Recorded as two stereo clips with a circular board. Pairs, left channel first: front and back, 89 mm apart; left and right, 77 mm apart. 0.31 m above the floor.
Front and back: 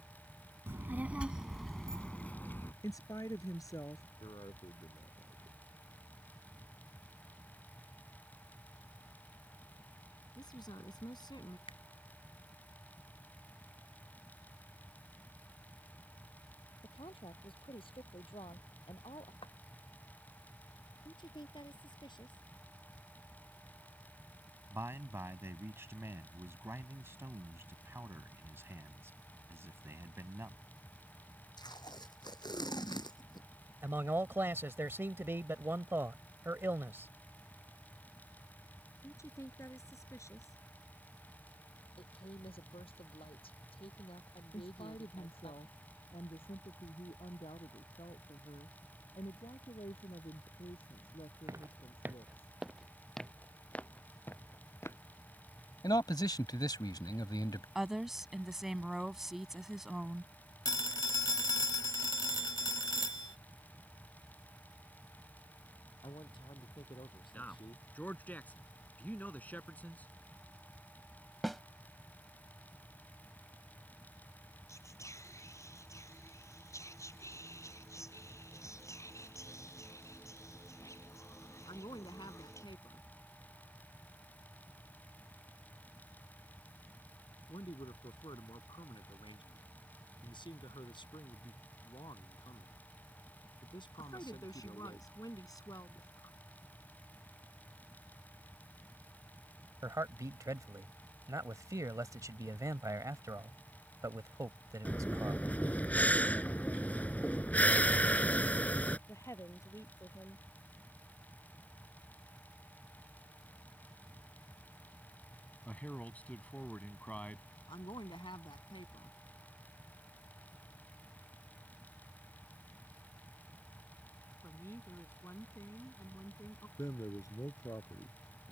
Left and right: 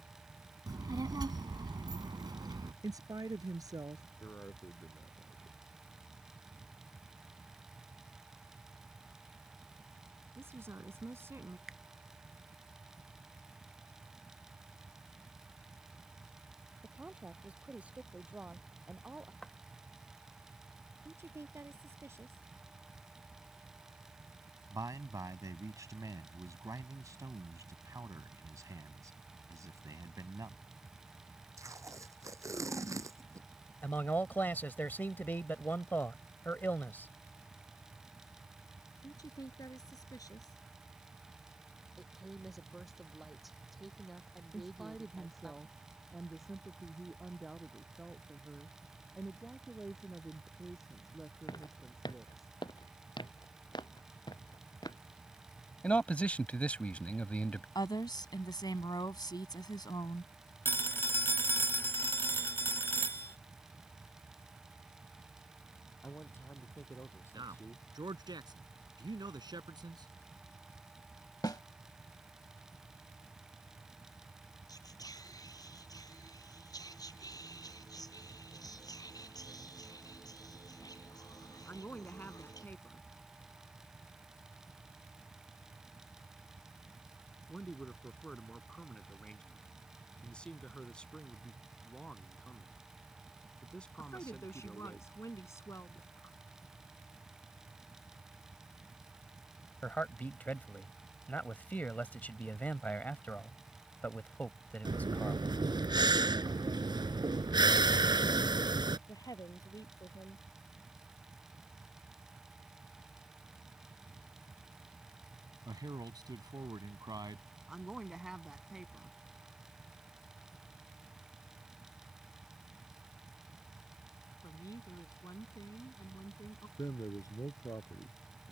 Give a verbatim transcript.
I don't know. In spite of himself, Sir Arthur did not like it. This result is most certain. The contract was pretty strictly drawn, and all... Don't you think that is suspicious? By and by they reached a man who was grinding stones to powder in his hands, as if they had been numb. Among all classes, there seemed to be but one thought, her illness. Don't you think that is suspicious? It came as a burst of light, taken up and radiated himself, and the sympathy he undoubtedly felt for her, an ejaculation of impatience left her husband's lips. In opposition to this reasoning of the individual, others in the same row of seats as his own, I want time to think it over. Now, George Jackson, do you know the Shepherdsons? I'm going to have the taper. Wendy would have preferred a more permanent arrangement, and it seemed to her the spring would be long in coming. But this promise said though she was, Wendy swelled with her heart beat dreadfully, not with fear lest it should be a vampire after all, but with hope that it was Carl. The heavens weep for him. A herald stood forward and cried, I'm going to have that paper. For me, there is one thing and one thing only. Then there was no property,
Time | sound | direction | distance
0.7 | a child speaking | 120° right | ?
2.8 | a woman speaking | 50° right | ?
4.2 | a man speaking | 35° left | ?
10.3 | a woman speaking | 35° right | ?
11.7 | a finger snap | 5° right | ?
16.8 | a woman speaking | 15° right | ?
19.4 | footsteps | 10° left | ?
21.1 | a woman speaking | 30° right | ?
24.7 | a man speaking | 120° right | ?
31.6 | tape being pulled | 40° right | ?
33.8 | a man speaking | 135° left | ?
39.0 | a woman speaking | 55° left | ?
42.0 | a woman speaking | straight ahead | ?
44.5 | a woman speaking | straight ahead | ?
51.5 | footsteps | 125° left | ?
55.8 | a man speaking | 25° left | ?
57.8 | a woman speaking | 95° left | ?
60.6 | a phone ringing | 40° left | ?
66.0 | a man speaking | 30° left | ?
67.3 | a man speaking | 70° right | ?
71.4 | a snare drum | 90° left | ?
74.7 | whispering | 55° left | ?
81.7 | a woman speaking | 30° left | ?
87.5 | a man speaking | 15° left | ?
94.0 | a woman speaking | 45° left | ?
99.8 | a man speaking | 150° left | ?
104.8 | breathing | 75° right | ?
109.1 | a woman speaking | 55° left | ?
115.7 | a man speaking | 70° right | ?
117.7 | a woman speaking | 5° right | ?
124.4 | a woman speaking | 60° left | ?
126.8 | a man speaking | 50° left | ?